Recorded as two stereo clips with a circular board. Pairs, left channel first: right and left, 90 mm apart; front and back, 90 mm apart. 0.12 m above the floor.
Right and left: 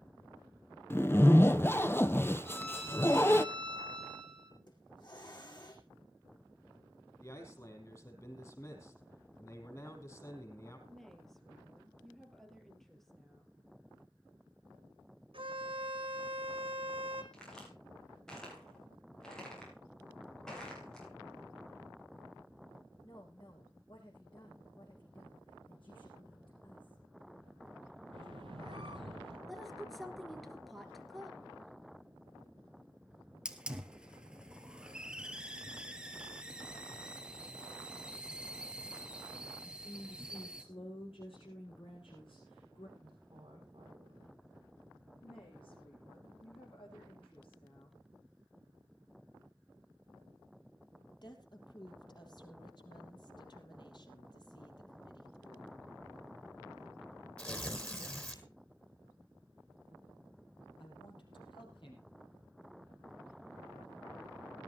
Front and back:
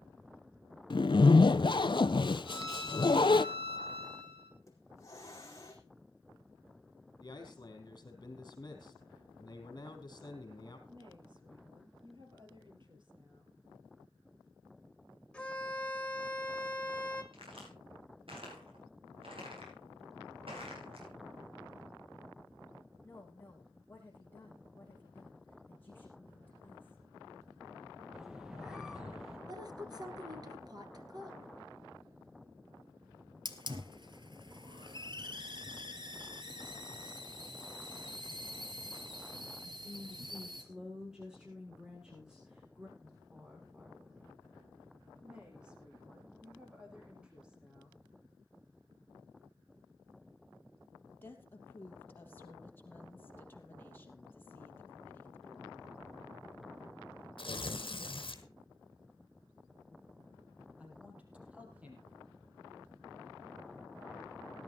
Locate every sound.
0.9 s a zipper: 30° right, 0.6 m
2.5 s a violin: 170° right, 5 m
4.7 s a hiss: 55° right, 4.5 m
7.2 s a man speaking: 40° right, 4 m
10.9 s a woman speaking: 175° right, 3.5 m
15.3 s a violin: 80° left, 1.7 m
17.3 s a crack: 175° right, 9 m
23.0 s a woman speaking: 75° right, 4.5 m
28.1 s a squeak: 95° left, 1.1 m
29.5 s a woman speaking: straight behind, 2.0 m
33.5 s a hiss: 170° left, 1.4 m
39.6 s a woman speaking: 105° right, 7 m
43.0 s a woman speaking: 120° left, 5 m
45.2 s a woman speaking: 100° right, 6.5 m
51.2 s a woman speaking: 65° right, 3 m
57.4 s tearing paper: 15° right, 1.8 m
60.8 s a man speaking: 105° right, 5 m